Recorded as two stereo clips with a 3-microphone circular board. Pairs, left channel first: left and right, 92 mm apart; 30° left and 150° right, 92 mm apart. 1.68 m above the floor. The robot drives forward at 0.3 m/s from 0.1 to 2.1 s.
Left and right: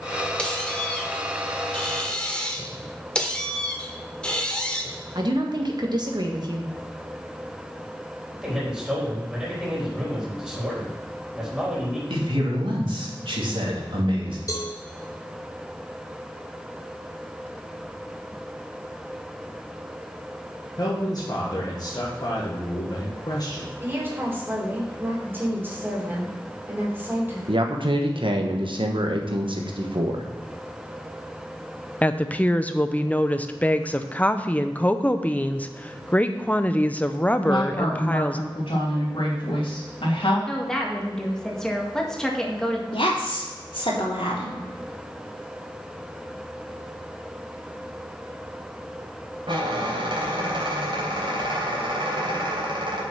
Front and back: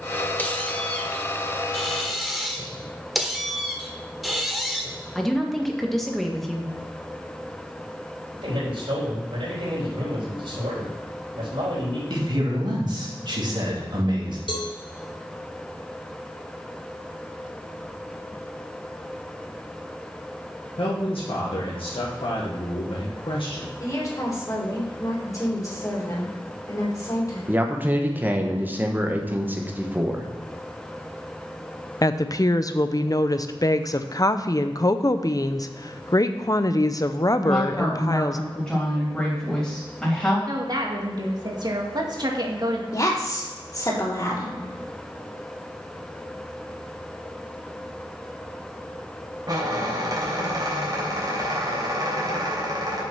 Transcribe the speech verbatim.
I do not think it could disagree with you. Nothing had been stolen, but everything in his room was in disorder. That's about what he needs. If he relents, she said, amazed. Pelgrim's father had stuck by the rule that he questioned. He had to pass slowly, and I continued to serve him. And at the same time... The opportunity came in December eighteen sixty-four. At the piers will be noticed bags of coffee and cocoa beans, great quantities of rubber, and piles... Uncle John in a grave voice. I have... Oh, that wouldn't do, said Cyril. Let's chuck it and go to... Yes, said the lad.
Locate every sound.
0.4 s a squeak: 35° left, 1.4 m; by 5.0 s 120° left, 1.3 m
5.2 s a woman speaking: 55° right, 1.5 m
8.3 s a man speaking: 170° right, 4 m
12.1 s a man speaking: 115° right, 2.5 m
14.5 s a cowbell: 40° left, 3 m
20.8 s a man speaking: 45° left, 1.7 m
23.8 s a woman speaking: 25° right, 3 m
27.5 s a man speaking: 80° right, 1.2 m
32.0 s a woman speaking: 25° left, 0.6 m
37.4 s a woman speaking: 105° left, 3 m
40.5 s a woman speaking: 170° left, 1.8 m
42.9 s a woman speaking: 80° left, 3.5 m
49.5 s a squeak: 105° right, 3 m